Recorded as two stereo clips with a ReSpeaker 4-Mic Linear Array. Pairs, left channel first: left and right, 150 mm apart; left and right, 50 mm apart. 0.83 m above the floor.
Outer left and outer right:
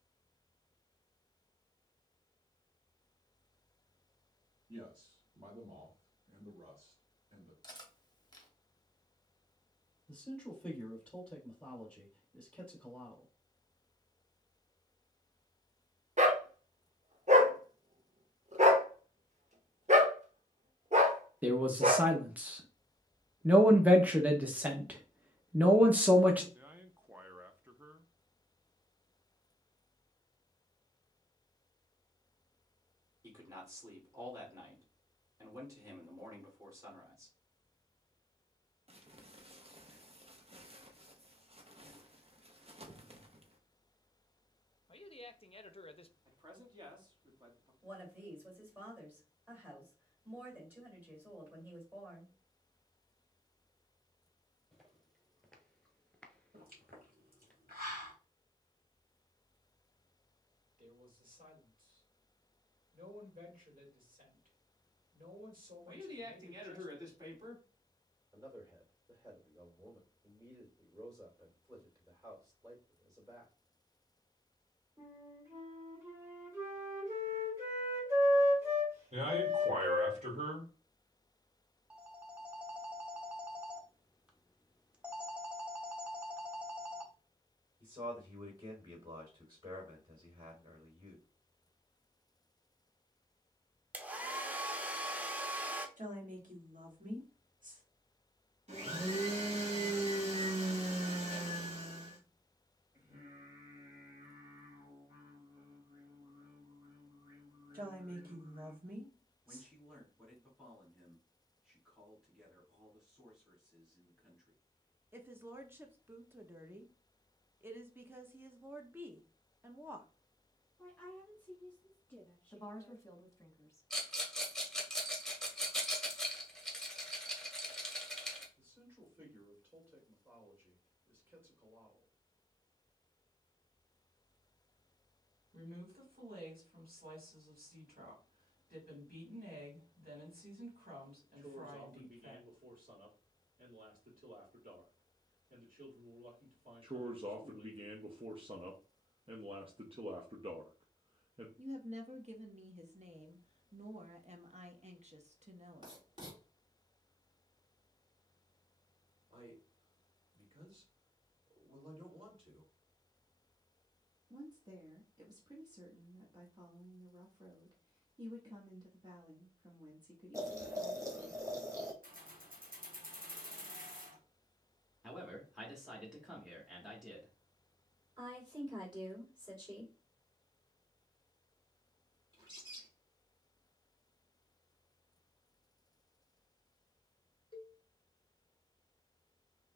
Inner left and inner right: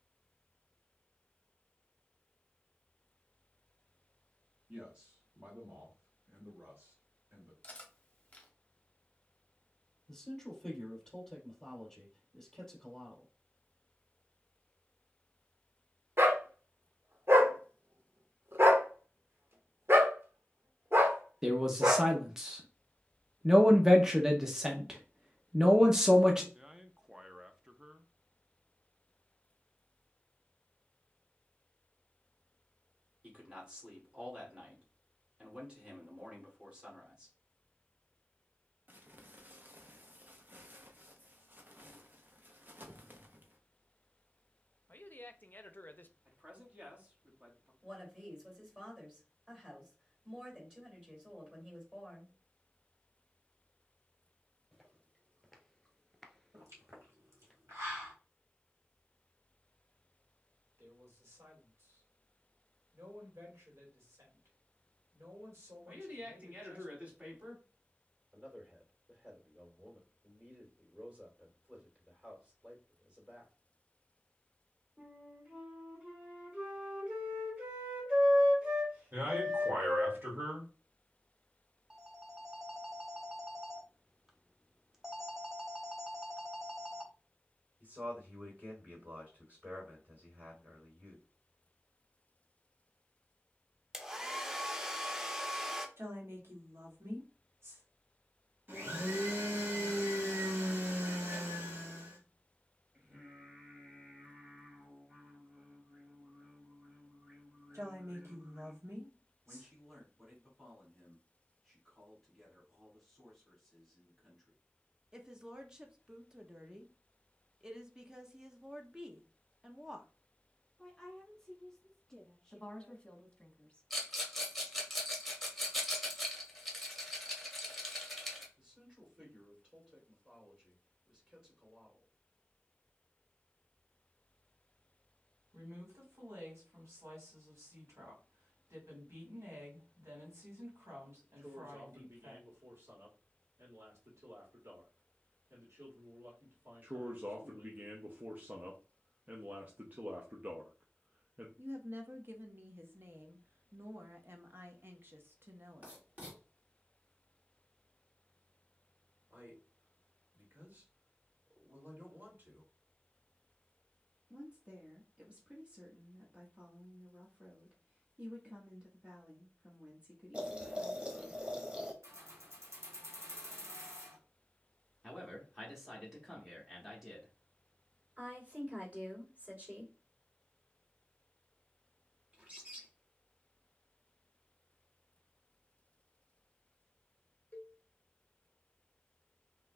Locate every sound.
4.7 s a man speaking: 25° right (ahead or behind), 1.2 m; by 7.5 s 45° right (ahead or behind), 3 m
7.6 s cutlery clinking: 25° left (ahead or behind), 1.1 m
10.1 s a man speaking: 5° left (ahead or behind), 3 m
16.2 s a dog barking: 50° right (ahead or behind), 0.8 m
21.4 s a man speaking: 10° right (ahead or behind), 0.8 m
26.5 s a man speaking: 15° right (ahead or behind), 0.6 m
33.2 s a man speaking: 20° right (ahead or behind), 2.5 m
38.9 s crumpling: 40° right (ahead or behind), 0.8 m
44.9 s a man speaking: 40° left (ahead or behind), 0.6 m
46.2 s a man speaking: 30° right (ahead or behind), 1.5 m
47.8 s a woman speaking: 15° right (ahead or behind), 3 m
54.7 s footsteps: centre (ahead or behind), 1.5 m; by 57.5 s 5° left (ahead or behind), 1.2 m
56.5 s a pop: 80° right, 2 m
60.8 s a man speaking: 65° right (ahead or behind), 2 m
65.9 s a man speaking: 30° right (ahead or behind), 2.5 m
68.3 s a man speaking: 20° right (ahead or behind), 3 m
75.0 s a flute: 20° right (ahead or behind), 3 m
79.1 s a man speaking: 50° right (ahead or behind), 2.5 m
81.9 s a phone ringing: 10° right (ahead or behind), 1.0 m
87.8 s a man speaking: 35° right (ahead or behind), 3.5 m
93.9 s a hair dryer: 10° right (ahead or behind), 0.6 m
96.0 s a woman speaking: 60° right (ahead or behind), 1.9 m
98.7 s a blender: 45° right (ahead or behind), 2 m
102.9 s singing: 20° right (ahead or behind), 3 m
107.7 s a woman speaking: 75° right (ahead or behind), 1.5 m
109.5 s a man speaking: 5° right (ahead or behind), 2.5 m
115.1 s a woman speaking: 15° right (ahead or behind), 0.7 m
120.8 s a woman speaking: 15° left (ahead or behind), 1.7 m
122.5 s a woman speaking: 20° left (ahead or behind), 1.2 m
123.9 s a rattle: 5° left (ahead or behind), 1.4 m
128.6 s a man speaking: 15° right (ahead or behind), 2.5 m
135.5 s a woman speaking: 80° right, 2 m
141.4 s a man speaking: 65° right (ahead or behind), 1.9 m
146.8 s a man speaking: 35° right (ahead or behind), 0.6 m
151.6 s a woman speaking: 50° right (ahead or behind), 0.9 m
155.8 s writing: 30° right (ahead or behind), 3 m
159.3 s a man speaking: 40° right (ahead or behind), 2.5 m
164.3 s a woman speaking: 25° right (ahead or behind), 1.3 m
170.3 s boiling: 20° right (ahead or behind), 1.1 m
172.0 s keys jangling: 70° right (ahead or behind), 1.4 m
175.0 s a man speaking: 5° right (ahead or behind), 1.2 m
178.2 s a woman speaking: 30° right (ahead or behind), 3 m
182.3 s a bird: 30° right (ahead or behind), 1.6 m
187.5 s a cowbell: 35° left (ahead or behind), 0.6 m